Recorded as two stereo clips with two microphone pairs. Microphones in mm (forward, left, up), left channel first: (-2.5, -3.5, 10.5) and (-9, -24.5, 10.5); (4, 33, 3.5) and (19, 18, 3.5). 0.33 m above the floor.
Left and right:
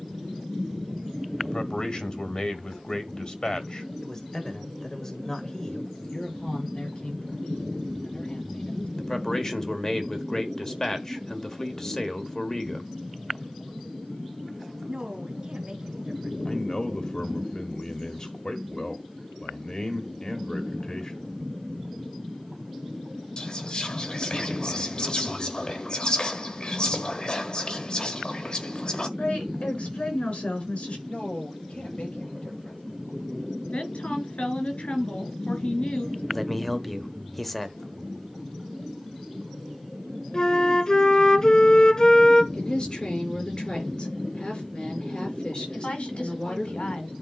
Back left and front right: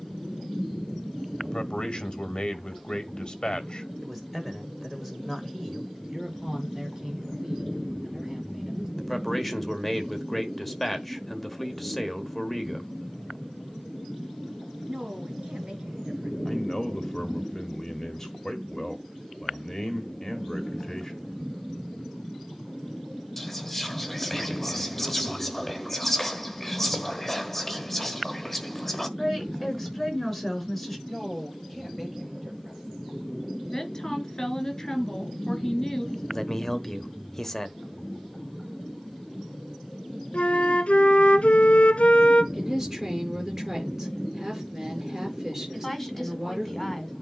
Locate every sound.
1.4 s a man speaking: 110° left, 1.2 m
4.0 s a man speaking: 30° left, 1.7 m
6.0 s a man speaking: 25° left, 5.5 m
9.0 s a man speaking: 70° left, 1.3 m
14.9 s a woman speaking: 65° right, 2.5 m
16.4 s a man speaking: 85° left, 1.3 m
23.4 s whispering: 65° left, 1.3 m
29.2 s a woman speaking: 50° left, 5 m
31.1 s a woman speaking: 50° left, 7 m
33.7 s a woman speaking: 75° left, 3 m
36.3 s a man speaking: 150° left, 0.9 m
40.3 s a flute: 125° left, 0.8 m
42.5 s a woman speaking: 25° left, 4.5 m
45.7 s a woman speaking: 55° left, 2.5 m